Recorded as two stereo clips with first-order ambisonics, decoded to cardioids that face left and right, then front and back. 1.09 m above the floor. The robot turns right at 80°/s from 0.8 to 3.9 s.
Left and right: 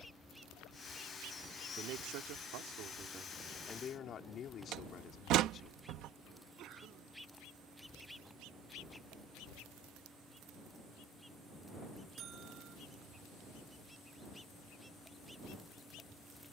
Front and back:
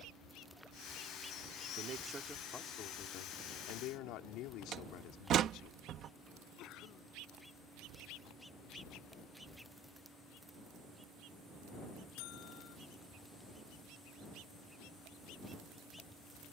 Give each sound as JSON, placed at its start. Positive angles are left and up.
{"t": 1.8, "sound": "a man speaking", "azimuth_deg": -140}
{"t": 4.7, "sound": "a door slam", "azimuth_deg": -130}
{"t": 6.3, "sound": "a sneeze", "azimuth_deg": -45}
{"t": 12.2, "sound": "a buzzer", "azimuth_deg": -30}